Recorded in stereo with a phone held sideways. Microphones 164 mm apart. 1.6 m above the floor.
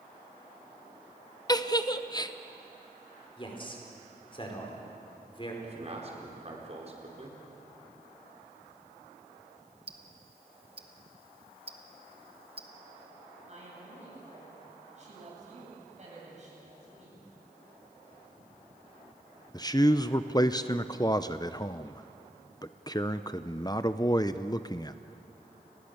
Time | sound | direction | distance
1.5 | a giggle | 25° left (ahead or behind) | 0.7 m
3.4 | a man speaking | 35° left (ahead or behind) | 4.5 m
5.6 | a man speaking | 40° right (ahead or behind) | 4.5 m
9.9 | ticking | 35° right (ahead or behind) | 1.3 m
13.5 | a woman speaking | 45° right (ahead or behind) | 8.5 m
19.5 | a man speaking | 25° left (ahead or behind) | 0.5 m